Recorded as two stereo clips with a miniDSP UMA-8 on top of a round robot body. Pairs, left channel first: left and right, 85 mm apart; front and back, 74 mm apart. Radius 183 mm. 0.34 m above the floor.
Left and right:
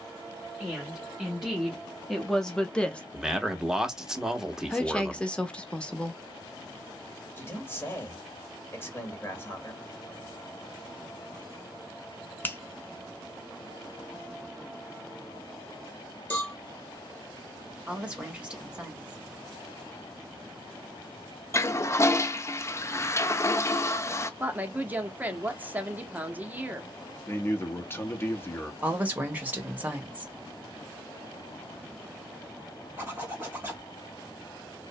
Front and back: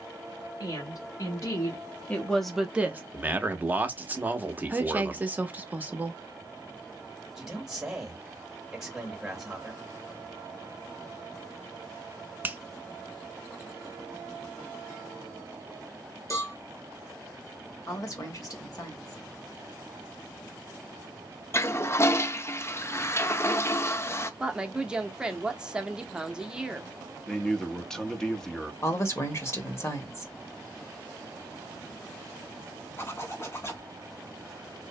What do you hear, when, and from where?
0.6 s a woman speaking: 10° right, 1.6 m; by 3.0 s 150° left, 1.0 m
3.1 s a man speaking: 165° right, 0.8 m
4.7 s a woman speaking: 150° left, 0.8 m
7.4 s a man speaking: 105° left, 1.6 m
12.4 s a finger snap: 135° left, 0.7 m
16.3 s a cowbell: 25° left, 2 m
17.9 s a woman speaking: 20° right, 1.6 m
21.5 s a toilet flushing: 45° left, 0.5 m
24.4 s a woman speaking: 120° right, 0.8 m
27.3 s a man speaking: 75° left, 0.9 m
28.8 s a woman speaking: 30° right, 1.2 m
33.0 s a zipper: 35° right, 1.7 m